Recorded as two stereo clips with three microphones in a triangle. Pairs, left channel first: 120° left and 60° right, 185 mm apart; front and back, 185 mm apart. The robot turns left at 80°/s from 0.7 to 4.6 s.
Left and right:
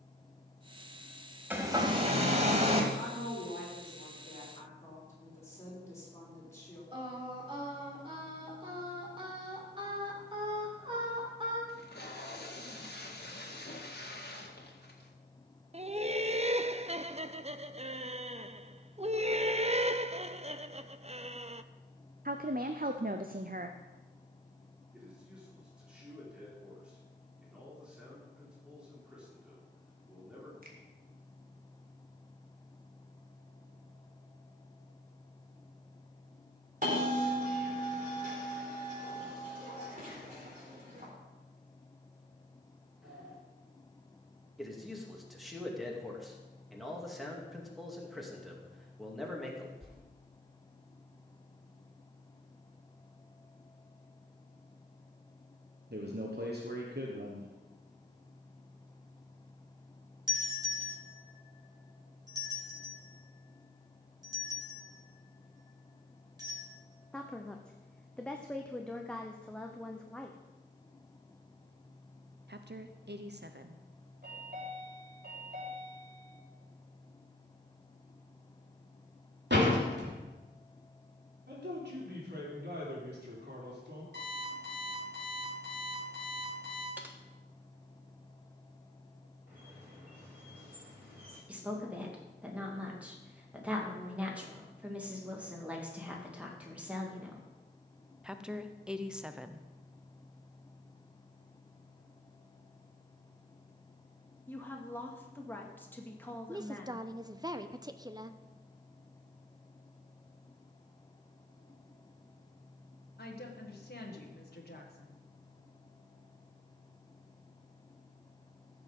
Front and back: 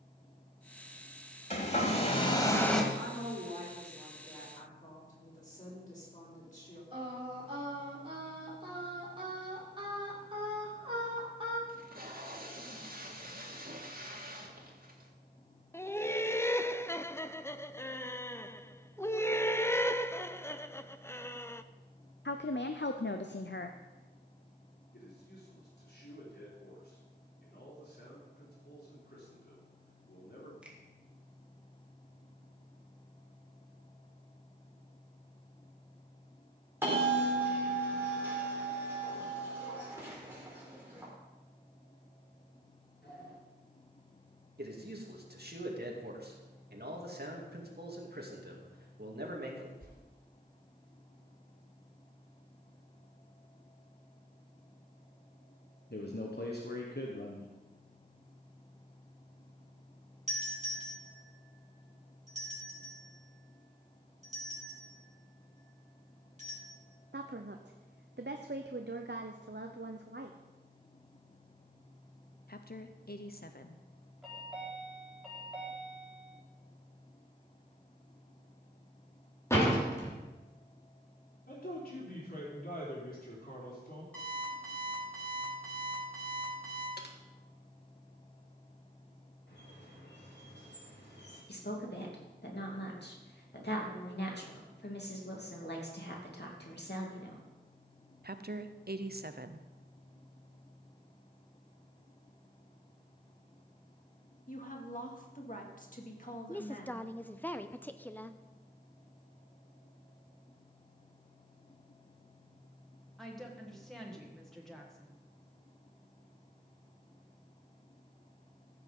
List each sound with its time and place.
1.5 s a hair dryer: 15° left, 1.8 m; by 2.8 s 90° right, 1.8 m
2.9 s a woman speaking: straight behind, 6 m; by 6.8 s 45° left, 6 m
6.9 s singing: 120° right, 3 m
11.7 s tape being pulled: 145° left, 1.7 m
15.7 s laughter: 70° right, 0.5 m
22.2 s a woman speaking: 15° right, 0.6 m
24.9 s a man speaking: 25° left, 4 m
30.6 s a finger snap: 95° right, 1.8 m
36.8 s a bell: 100° right, 4.5 m
43.0 s a sliding door: 25° left, 5 m
44.6 s a man speaking: 150° right, 2.5 m
49.8 s a whoosh: 145° right, 4.5 m
55.9 s a man speaking: 30° right, 1.2 m
60.3 s a doorbell: 130° right, 3.5 m
67.1 s a woman speaking: 155° right, 0.7 m
72.5 s a woman speaking: 35° right, 0.7 m
74.2 s a chime: 90° right, 4 m
79.5 s a door slam: 75° right, 3 m
81.5 s a man speaking: 35° right, 4.5 m
84.1 s an alarm clock: 85° right, 5 m
87.0 s typing on a keyboard: 20° left, 1.4 m
89.5 s a squeak: 20° left, 6.5 m
91.5 s a woman speaking: 25° left, 2.5 m
98.2 s a woman speaking: 145° right, 0.8 m
104.5 s a woman speaking: 40° left, 1.9 m
106.5 s a woman speaking: 65° right, 0.5 m
113.2 s a woman speaking: 90° left, 1.5 m